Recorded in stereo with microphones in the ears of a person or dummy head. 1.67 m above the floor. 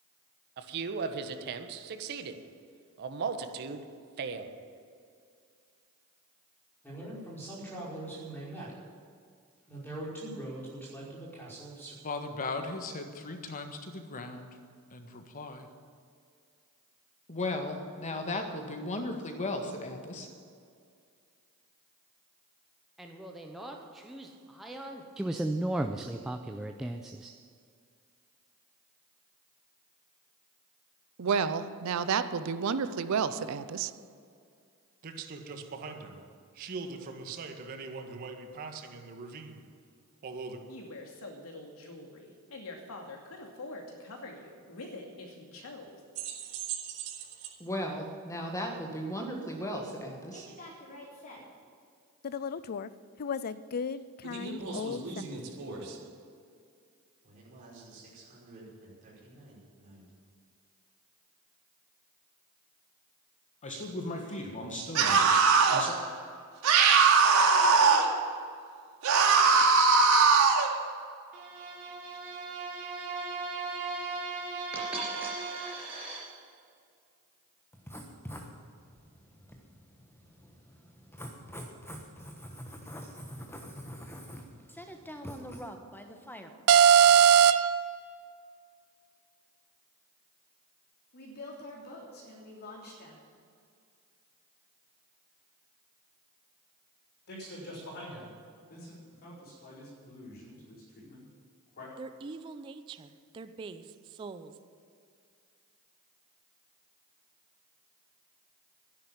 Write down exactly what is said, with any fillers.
A few of his attempts succeeded. A multitude failed. I learned from some travelers whom they met that there were two roads which led to the castle of Sir... Father bowed his head three times to the ground and replied, "Well, now that will do wonderfully well," said Athos. "And will they not choose Ion?" She was enormously popular at dances. "Well, now that will do wonderfully well," said Athos. Dick stood just behind him, shielded from the sight of anyone who might be passing in the ravine. Although the... You wear so little jewelry, and your father could afford to cover you with it if he chose. "Well, now that will do wonderfully well," said Athos. "If you got the right set." To the little dwarf, who was a good, kind, the impulse old... was losing its force. When it was six hundred thirty-nine. I stood with my feet on stone. Ah! Set it down on the rug by the fire. We built our boats and we launched them. Dick stood just behind him. Vincent felt the slightest allusion to his treatment. Quite their evil nature, their base souls,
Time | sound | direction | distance
0.6 | a man speaking | 55° right (ahead or behind) | 1.4 m
6.8 | a man speaking | 10° left (ahead or behind) | 5 m
12.0 | a woman speaking | 45° left (ahead or behind) | 1.5 m
17.3 | a woman speaking | 40° left (ahead or behind) | 1.7 m
23.0 | a man speaking | centre (ahead or behind) | 1.1 m
25.2 | a man speaking | 5° right (ahead or behind) | 0.5 m
31.2 | a woman speaking | 80° right | 0.9 m
35.0 | a man speaking | 50° right (ahead or behind) | 1.8 m
40.7 | a woman speaking | 75° left (ahead or behind) | 2.5 m
46.1 | keys jangling | 80° right | 4.5 m
47.6 | a woman speaking | 15° left (ahead or behind) | 1.9 m
50.3 | a woman speaking | 45° left (ahead or behind) | 4 m
52.2 | a woman speaking | 50° left (ahead or behind) | 0.5 m
54.2 | a man speaking | 80° right | 4 m
57.2 | a man speaking | 40° right (ahead or behind) | 5.5 m
63.6 | a man speaking | 35° left (ahead or behind) | 1.9 m
65.0 | a scream | 75° right (ahead or behind) | 2.5 m
71.3 | a violin | 30° right (ahead or behind) | 1.5 m
74.7 | a dropped coin | 5° right (ahead or behind) | 4 m
77.7 | writing | 15° left (ahead or behind) | 1.4 m
84.7 | a woman speaking | 10° left (ahead or behind) | 1.4 m
86.7 | an alarm | 60° right (ahead or behind) | 0.6 m
91.1 | a woman speaking | 50° left (ahead or behind) | 3.5 m
97.3 | a man speaking | 55° left (ahead or behind) | 6.5 m
98.7 | a man speaking | 50° left (ahead or behind) | 5 m
102.0 | a woman speaking | 25° right (ahead or behind) | 0.7 m